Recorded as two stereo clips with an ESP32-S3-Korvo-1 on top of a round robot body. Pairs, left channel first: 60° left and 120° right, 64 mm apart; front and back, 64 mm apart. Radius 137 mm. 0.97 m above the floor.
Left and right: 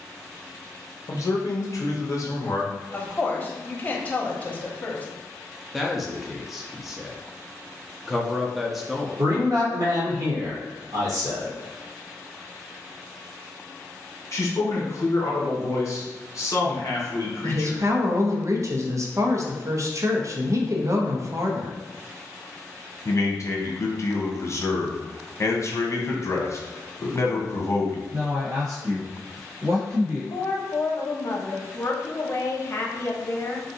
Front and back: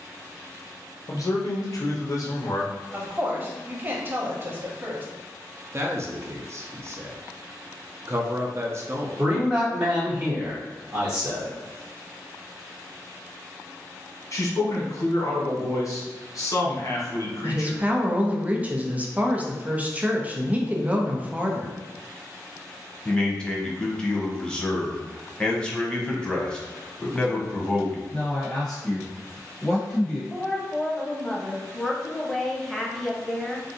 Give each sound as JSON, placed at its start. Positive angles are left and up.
{"t": 1.1, "sound": "a man speaking", "azimuth_deg": 25, "distance_m": 0.9}
{"t": 2.9, "sound": "a woman speaking", "azimuth_deg": 125, "distance_m": 0.9}
{"t": 5.7, "sound": "a man speaking", "azimuth_deg": 150, "distance_m": 0.7}
{"t": 9.2, "sound": "a man speaking", "azimuth_deg": -115, "distance_m": 1.1}
{"t": 14.3, "sound": "a man speaking", "azimuth_deg": 25, "distance_m": 1.4}
{"t": 17.4, "sound": "a woman speaking", "azimuth_deg": -120, "distance_m": 0.8}
{"t": 23.1, "sound": "a man speaking", "azimuth_deg": 70, "distance_m": 1.0}
{"t": 28.1, "sound": "a man speaking", "azimuth_deg": -80, "distance_m": 1.2}
{"t": 30.3, "sound": "a woman speaking", "azimuth_deg": 85, "distance_m": 0.9}